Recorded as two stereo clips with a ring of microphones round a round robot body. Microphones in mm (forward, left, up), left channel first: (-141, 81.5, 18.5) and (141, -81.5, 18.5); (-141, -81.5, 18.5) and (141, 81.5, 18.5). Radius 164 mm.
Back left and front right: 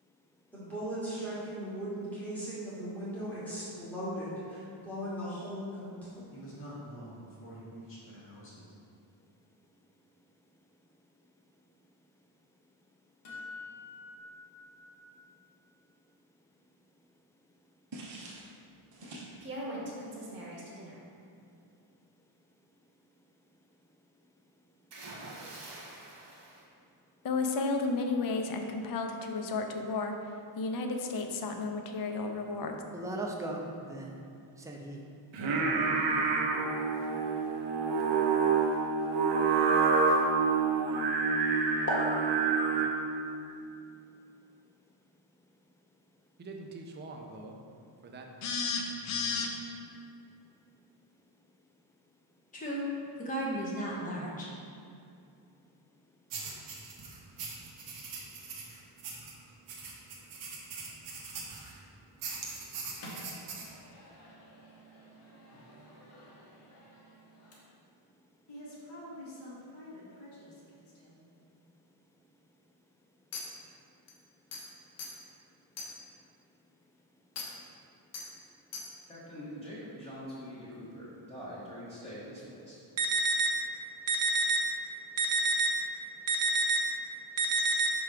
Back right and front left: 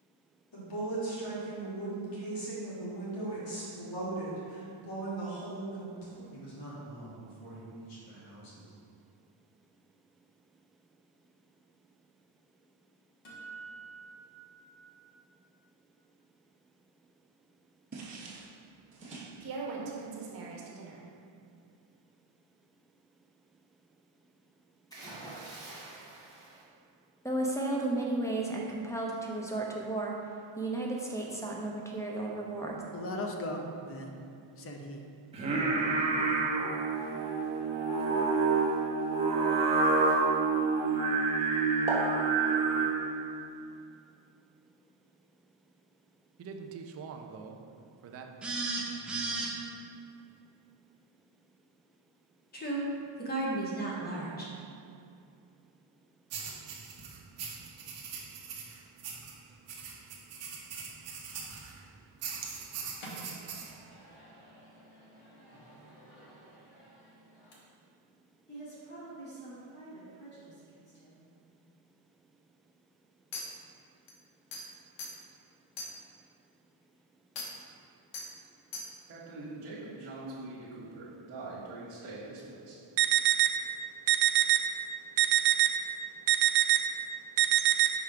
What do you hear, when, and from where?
0.5 s a woman speaking: 125° right, 2.0 m
6.3 s a man speaking: 160° right, 1.9 m
13.2 s a guitar: 175° right, 1.3 m
17.9 s footsteps: 30° right, 1.3 m; by 19.2 s 40° right, 2.0 m
19.4 s a woman speaking: 25° left, 1.3 m
24.9 s a splash: 70° right, 1.3 m
27.2 s a woman speaking: 130° left, 0.6 m
32.9 s a man speaking: 110° right, 0.5 m
35.3 s singing: 45° right, 0.9 m
41.9 s a pop: 100° left, 1.1 m
46.4 s a man speaking: 15° left, 0.5 m
48.4 s a phone buzzing: 115° left, 0.5 m
52.5 s a woman speaking: 175° right, 1.0 m
56.3 s writing: 10° right, 1.1 m
63.0 s a microwave: 160° right, 1.1 m
68.5 s a woman speaking: 150° left, 2 m
73.3 s a clink: 165° right, 0.8 m
79.1 s a man speaking: 70° left, 1.3 m
83.0 s an alarm: 20° left, 0.6 m